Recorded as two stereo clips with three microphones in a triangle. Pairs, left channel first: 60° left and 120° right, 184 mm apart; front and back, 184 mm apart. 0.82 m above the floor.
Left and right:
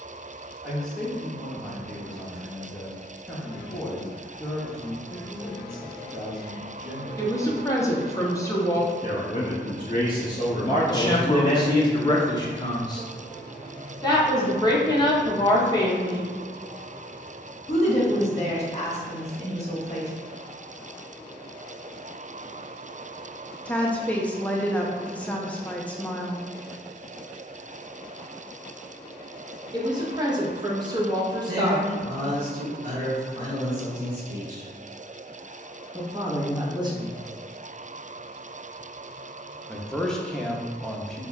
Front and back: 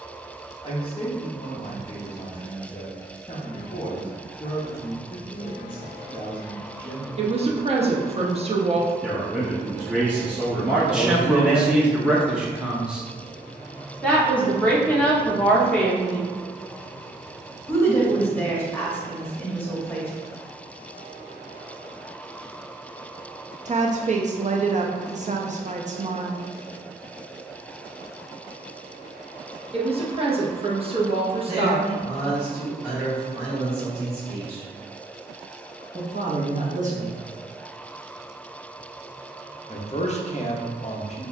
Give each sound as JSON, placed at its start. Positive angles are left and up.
{"t": 0.6, "sound": "a man speaking", "azimuth_deg": -25, "distance_m": 0.9}
{"t": 7.2, "sound": "a woman speaking", "azimuth_deg": 130, "distance_m": 0.7}
{"t": 9.0, "sound": "a man speaking", "azimuth_deg": 100, "distance_m": 1.9}
{"t": 10.9, "sound": "a man speaking", "azimuth_deg": 100, "distance_m": 0.7}
{"t": 14.0, "sound": "a woman speaking", "azimuth_deg": 70, "distance_m": 0.7}
{"t": 17.7, "sound": "a woman speaking", "azimuth_deg": 70, "distance_m": 1.1}
{"t": 23.6, "sound": "a woman speaking", "azimuth_deg": 140, "distance_m": 0.6}
{"t": 29.7, "sound": "a woman speaking", "azimuth_deg": -165, "distance_m": 0.8}
{"t": 31.5, "sound": "a man speaking", "azimuth_deg": -100, "distance_m": 1.6}
{"t": 35.9, "sound": "a man speaking", "azimuth_deg": -175, "distance_m": 1.0}
{"t": 39.7, "sound": "a man speaking", "azimuth_deg": -25, "distance_m": 0.7}